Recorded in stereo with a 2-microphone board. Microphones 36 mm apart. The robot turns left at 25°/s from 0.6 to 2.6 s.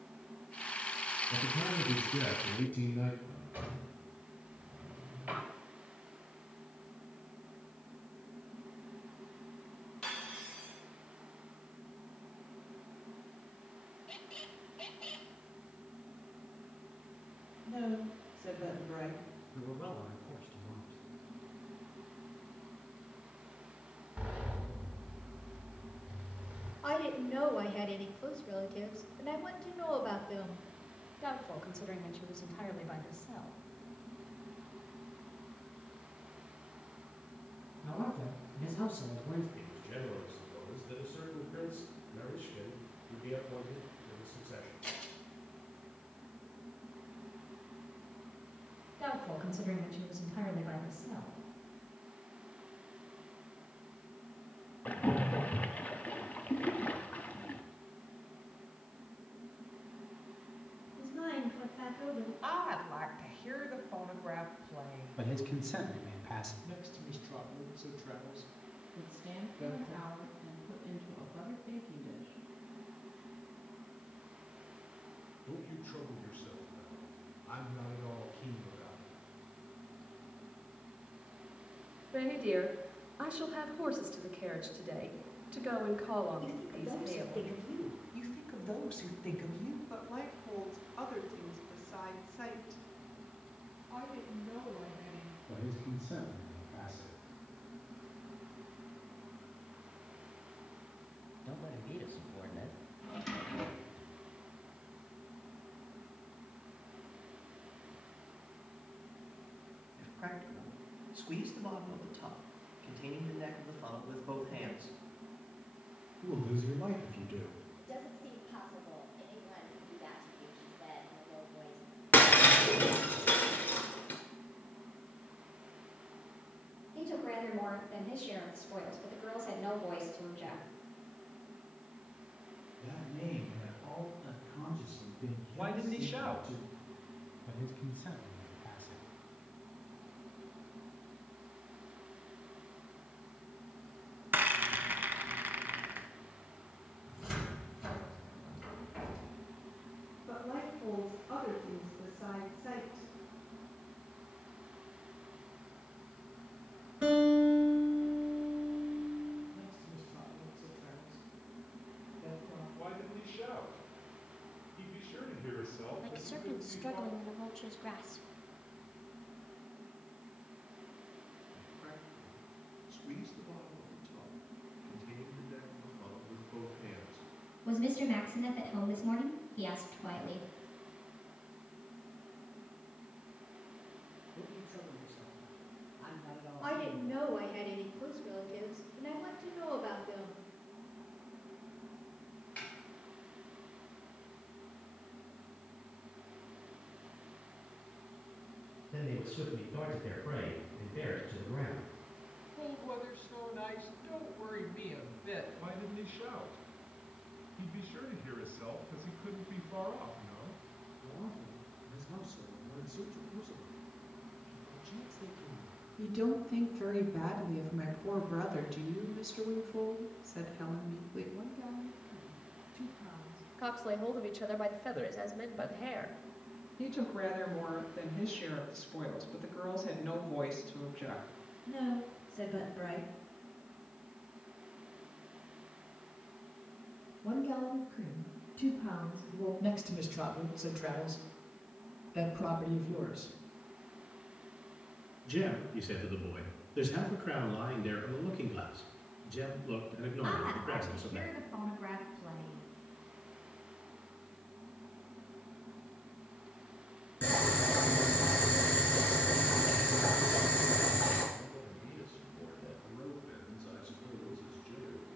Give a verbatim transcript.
At the time of his death in eighteen ninety... No, said Button Bright. We were well on our course to Mars. I didn't know I had any close relatives, and I wanted to know about them. Doubtful, considering that she was entirely by herself. However, his household weren't... It was generally supposed that a certain Prince Narishkin would be appointed to the succession. Doubtful, considering that she was entirely by herself. His mind flipped back over. I'd like to hear the phonograph play. But his consent remained passive. Next to Miss Trotwood, said Travels. Would stand for an hour and put into a buttered baking dish. Don't you trouble yourself, pal. I'm not at all keen about it. Granny dear, I shall have horses to the carriage today to go and call on you think these of those who think of you. You think of those who think of you. But life holds other things besides sight. I didn't know I had any... But his consent remained passive. Don't let her beat us, subordinate. If practical, squeeze the bottom of the top, containing the neck of the funnel with both hands. You will lose your life if you do. It doesn't seem possible anyone can do that to you, she said in a low voice. He took rather more than his share of the spoils, but the girls had no voice to object. That name had all unconsciously been... Why didn't he shout? To... But his consent remained passive. But life holds other things besides sight. Next to Miss Trotwood, said Travels. Why didn't he shout? He'd be sure to hear himself. Like serpents struggling in a vulture's grasp. Practical. Squeeze the bottom of the top, containing the neck of the funnel with both hands. Was Mister Maxineff at home this morning? He asked quietly. Don't you trouble yourself. I'm not at all... I didn't know I had any close relatives, and I want to know about them. Then they would swiftly dart at their prey and bear it to the ground. Cold weather, snow and ice don't worry me a bit. Why didn't he shout? He'd be sure to hear himself, because he couldn't be far off, you know? However, his household were in search of Percival. Perchance they came. You don't think very badly of my poor brother, do you, Mister Wingfold? Said Helen meekly. One gallon, two pounds. Cocks lay hold of each other by the feathers, as men by the hair. He took rather more than his share of the spoils, but the girls had no voice to object. No, said Button Bright. One gallon of cream, two pounds of wool. Next to Miss Trotwood, said Travels. That property of yours. Jem, he said to the boy, there's half a crown lying there on the looking glass. Jem looked and ignored the presence of that. Hear the phonograph play.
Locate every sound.
1.3 s a man speaking: 95° left, 3 m; by 3.1 s 65° left, 3 m
3.2 s a drawer: 45° right (ahead or behind), 3 m
10.0 s cutlery clinking: 20° left (ahead or behind), 4.5 m
14.1 s a squeak: 25° left (ahead or behind), 0.6 m
17.6 s a woman speaking: 25° left (ahead or behind), 5 m
19.5 s a man speaking: 50° left (ahead or behind), 3.5 m
24.2 s a sliding door: 40° right (ahead or behind), 1.8 m
26.8 s a woman speaking: 20° left (ahead or behind), 1.2 m
31.2 s a woman speaking: 20° left (ahead or behind), 1.1 m
37.8 s a man speaking: 45° left (ahead or behind), 5.5 m
39.5 s a man speaking: 30° left (ahead or behind), 5 m
44.8 s scissors: 25° left (ahead or behind), 2.5 m
49.0 s a woman speaking: 10° right (ahead or behind), 4 m
54.9 s a splash: 45° left (ahead or behind), 0.7 m
61.0 s a woman speaking: 50° left (ahead or behind), 5.5 m
62.4 s a woman speaking: 20° right (ahead or behind), 1.6 m
65.2 s a man speaking: 5° left (ahead or behind), 1.7 m
66.6 s a man speaking: 25° right (ahead or behind), 2.5 m
69.0 s a woman speaking: 30° right (ahead or behind), 1.9 m
75.5 s a man speaking: 35° left (ahead or behind), 2.5 m
82.1 s a woman speaking: 35° right (ahead or behind), 1.7 m
86.4 s a woman speaking: 5° right (ahead or behind), 4 m
88.1 s a woman speaking: 25° left (ahead or behind), 1.9 m
89.9 s a woman speaking: 10° left (ahead or behind), 2 m
93.9 s a woman speaking: 15° right (ahead or behind), 1.5 m
95.5 s a man speaking: 15° left (ahead or behind), 3.5 m
101.5 s a man speaking: 45° left (ahead or behind), 1.5 m
103.0 s a drawer: 5° left (ahead or behind), 1.7 m
110.0 s a man speaking: 40° right (ahead or behind), 2 m
116.2 s a man speaking: 40° right (ahead or behind), 3 m
117.8 s a woman speaking: 10° left (ahead or behind), 1.7 m
122.1 s breaking glass: 50° left (ahead or behind), 1.5 m
127.0 s a woman speaking: 30° left (ahead or behind), 5 m
132.8 s a man speaking: 20° left (ahead or behind), 5.5 m
135.6 s a man speaking: 20° right (ahead or behind), 1.5 m
137.5 s a man speaking: 40° left (ahead or behind), 2 m
144.3 s a rattle: 60° right (ahead or behind), 0.7 m
147.1 s a cupboard door: 5° right (ahead or behind), 4 m
150.3 s a woman speaking: 15° left (ahead or behind), 4 m
157.0 s a guitar: 25° right (ahead or behind), 3 m
159.5 s a man speaking: 10° left (ahead or behind), 2.5 m
162.8 s a man speaking: 30° left (ahead or behind), 4.5 m
166.0 s a woman speaking: 15° left (ahead or behind), 1.3 m
171.5 s a man speaking: 5° left (ahead or behind), 3.5 m
177.7 s a woman speaking: 45° left (ahead or behind), 5 m
184.3 s a man speaking: 50° left (ahead or behind), 5 m
186.6 s a woman speaking: 10° right (ahead or behind), 3.5 m
192.6 s a snare drum: 40° left (ahead or behind), 4 m
198.9 s a man speaking: 30° left (ahead or behind), 2.5 m
202.6 s a woman speaking: 40° left (ahead or behind), 2 m
205.6 s a man speaking: 55° right (ahead or behind), 3 m
211.0 s a man speaking: centre (ahead or behind), 3.5 m
216.0 s a woman speaking: centre (ahead or behind), 2.5 m
221.3 s a woman speaking: 25° right (ahead or behind), 2 m
223.6 s a woman speaking: 5° right (ahead or behind), 0.9 m
226.8 s a woman speaking: 10° left (ahead or behind), 3 m
231.7 s a woman speaking: 20° left (ahead or behind), 3 m
237.2 s a woman speaking: 50° left (ahead or behind), 3.5 m
239.6 s a man speaking: 10° right (ahead or behind), 3 m
245.2 s a man speaking: centre (ahead or behind), 3.5 m
250.2 s a woman speaking: 15° right (ahead or behind), 3 m
257.2 s boiling: 50° left (ahead or behind), 3.5 m
261.3 s a man speaking: 35° left (ahead or behind), 5 m
262.8 s a man speaking: 15° left (ahead or behind), 1.9 m